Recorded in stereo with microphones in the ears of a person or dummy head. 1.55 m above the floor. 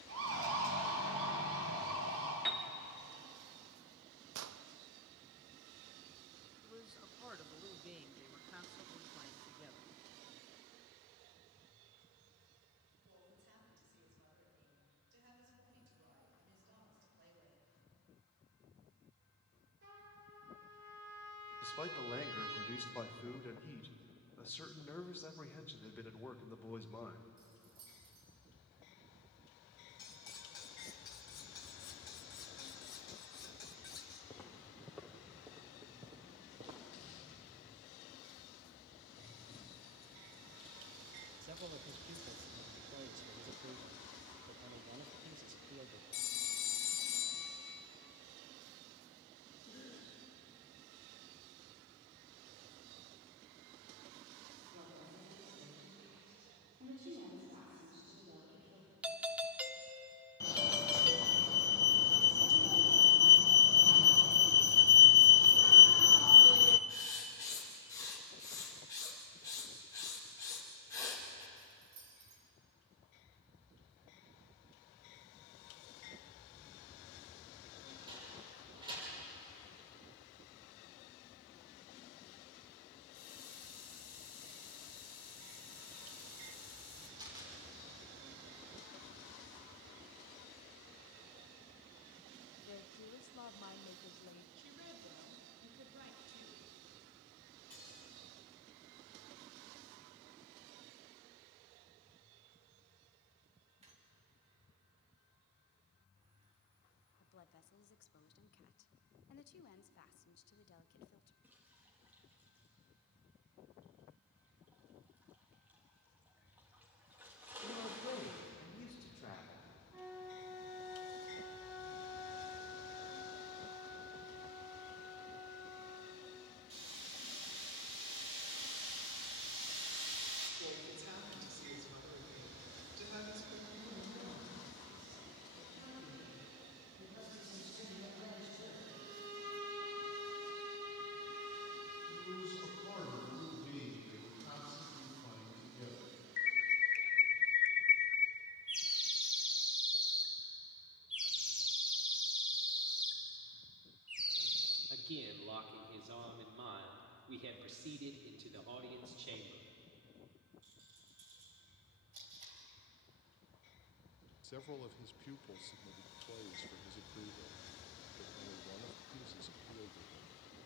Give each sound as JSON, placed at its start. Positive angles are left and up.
{"t": 0.1, "sound": "a siren", "side_deg": -80, "distance_m": 4.5}
{"t": 2.5, "sound": "a piano", "side_deg": 5, "distance_m": 1.3}
{"t": 4.3, "sound": "an explosion", "side_deg": -75, "distance_m": 0.6}
{"t": 6.6, "sound": "a man speaking", "side_deg": 0, "distance_m": 0.7}
{"t": 13.1, "sound": "a woman speaking", "side_deg": -60, "distance_m": 7.5}
{"t": 19.8, "sound": "a trumpet", "side_deg": -60, "distance_m": 6.5}
{"t": 21.6, "sound": "a man speaking", "side_deg": 10, "distance_m": 1.5}
{"t": 27.4, "sound": "keys jangling", "side_deg": -55, "distance_m": 10.0}
{"t": 30.0, "sound": "cutlery clinking", "side_deg": 15, "distance_m": 0.6}
{"t": 34.3, "sound": "footsteps", "side_deg": 15, "distance_m": 2.0}
{"t": 36.9, "sound": "an explosion", "side_deg": 65, "distance_m": 3.0}
{"t": 39.1, "sound": "running footsteps", "side_deg": 25, "distance_m": 3.0}
{"t": 41.4, "sound": "a man speaking", "side_deg": -40, "distance_m": 0.9}
{"t": 46.1, "sound": "a phone ringing", "side_deg": 55, "distance_m": 3.0}
{"t": 49.6, "sound": "a cough", "side_deg": 25, "distance_m": 3.5}
{"t": 54.6, "sound": "a woman speaking", "side_deg": -40, "distance_m": 5.0}
{"t": 59.0, "sound": "a doorbell", "side_deg": -10, "distance_m": 1.0}
{"t": 60.4, "sound": "a fire alarm", "side_deg": 20, "distance_m": 0.7}
{"t": 66.9, "sound": "writing", "side_deg": 20, "distance_m": 2.5}
{"t": 71.6, "sound": "keys jangling", "side_deg": -45, "distance_m": 8.0}
{"t": 77.9, "sound": "a sliding door", "side_deg": -25, "distance_m": 6.5}
{"t": 83.1, "sound": "a running tap", "side_deg": 45, "distance_m": 4.5}
{"t": 87.2, "sound": "a camera shutter", "side_deg": -20, "distance_m": 3.5}
{"t": 92.7, "sound": "a woman speaking", "side_deg": 80, "distance_m": 0.6}
{"t": 94.6, "sound": "a woman speaking", "side_deg": -70, "distance_m": 3.0}
{"t": 97.7, "sound": "dishes clattering", "side_deg": 10, "distance_m": 7.0}
{"t": 103.8, "sound": "a squeak", "side_deg": -30, "distance_m": 1.8}
{"t": 107.2, "sound": "a woman speaking", "side_deg": 50, "distance_m": 0.8}
{"t": 111.4, "sound": "a splash", "side_deg": -10, "distance_m": 3.0}
{"t": 117.6, "sound": "a man speaking", "side_deg": 40, "distance_m": 1.9}
{"t": 119.9, "sound": "a flute", "side_deg": -10, "distance_m": 3.0}
{"t": 126.7, "sound": "hammering", "side_deg": -35, "distance_m": 3.5}
{"t": 130.6, "sound": "a woman speaking", "side_deg": -80, "distance_m": 5.0}
{"t": 133.8, "sound": "a man speaking", "side_deg": -50, "distance_m": 9.0}
{"t": 138.9, "sound": "a violin", "side_deg": -80, "distance_m": 7.0}
{"t": 142.1, "sound": "a man speaking", "side_deg": 30, "distance_m": 6.0}
{"t": 146.4, "sound": "an alarm", "side_deg": 40, "distance_m": 0.9}
{"t": 148.7, "sound": "a bird", "side_deg": -5, "distance_m": 2.5}
{"t": 154.9, "sound": "a man speaking", "side_deg": -65, "distance_m": 1.4}
{"t": 160.6, "sound": "a rattle", "side_deg": -55, "distance_m": 5.5}
{"t": 162.1, "sound": "tape being pulled", "side_deg": -40, "distance_m": 4.0}
{"t": 164.4, "sound": "a man speaking", "side_deg": 40, "distance_m": 0.6}